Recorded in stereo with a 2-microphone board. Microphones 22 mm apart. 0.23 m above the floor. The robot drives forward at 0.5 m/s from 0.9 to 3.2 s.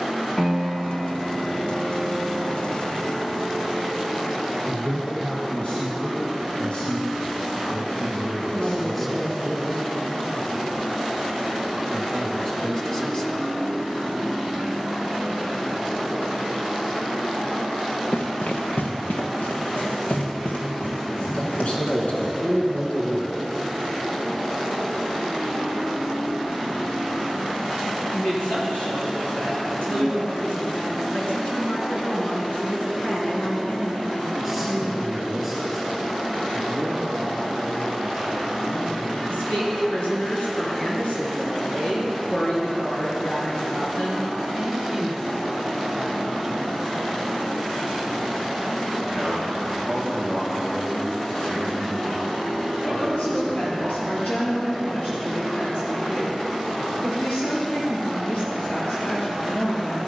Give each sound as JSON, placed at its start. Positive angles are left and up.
{"t": 0.4, "sound": "a piano", "side_deg": 5, "distance_m": 0.8}
{"t": 4.7, "sound": "a man speaking", "side_deg": 55, "distance_m": 1.8}
{"t": 8.5, "sound": "a man speaking", "side_deg": 15, "distance_m": 2.0}
{"t": 11.9, "sound": "a man speaking", "side_deg": 25, "distance_m": 1.7}
{"t": 18.1, "sound": "running footsteps", "side_deg": 75, "distance_m": 1.1}
{"t": 21.3, "sound": "a man speaking", "side_deg": 60, "distance_m": 3.0}
{"t": 28.1, "sound": "a woman speaking", "side_deg": 65, "distance_m": 5.0}
{"t": 29.9, "sound": "a woman speaking", "side_deg": 60, "distance_m": 3.0}
{"t": 34.4, "sound": "a man speaking", "side_deg": -5, "distance_m": 3.5}
{"t": 39.3, "sound": "a woman speaking", "side_deg": 60, "distance_m": 3.0}
{"t": 44.6, "sound": "a woman speaking", "side_deg": -20, "distance_m": 1.1}
{"t": 49.1, "sound": "a man speaking", "side_deg": 35, "distance_m": 4.0}
{"t": 52.9, "sound": "a woman speaking", "side_deg": 65, "distance_m": 5.0}